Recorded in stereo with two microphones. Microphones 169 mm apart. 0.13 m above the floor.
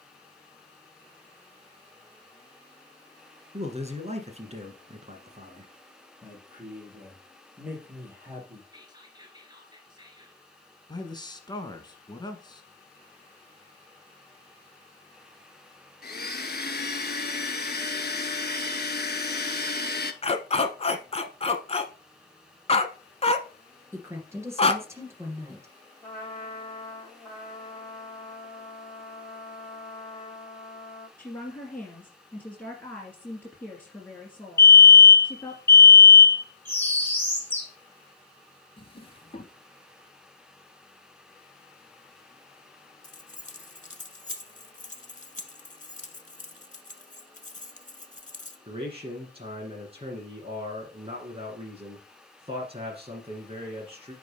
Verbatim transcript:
You will lose your life if you do, replied the father. My Creator, make me happy. By the stars, what else? He crept into Sam's tent one night. She wrung her hands, and his dark eyes seemed to pierce her very soul. She felt... Duration, time, and eternity are, not without reason, thought to have something very abstruse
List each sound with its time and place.
3.5 s a man speaking: 40° right (ahead or behind), 1.5 m
6.2 s a man speaking: 10° right (ahead or behind), 3.5 m
8.7 s whispering: 25° right (ahead or behind), 2.0 m
10.9 s a man speaking: 25° left (ahead or behind), 1.2 m
16.0 s a blender: 65° left (ahead or behind), 0.8 m
20.2 s a dog barking: 35° left (ahead or behind), 0.7 m
23.9 s a woman speaking: 15° right (ahead or behind), 2.5 m
26.0 s a trumpet: 10° left (ahead or behind), 3.5 m
31.2 s a woman speaking: 10° left (ahead or behind), 1.9 m
34.6 s a fire alarm: 15° left (ahead or behind), 2.5 m
36.6 s a bird: 10° left (ahead or behind), 4 m
38.8 s a drawer: 30° left (ahead or behind), 1.5 m
43.0 s keys jangling: 45° left (ahead or behind), 1.1 m
48.7 s a man speaking: 35° right (ahead or behind), 1.7 m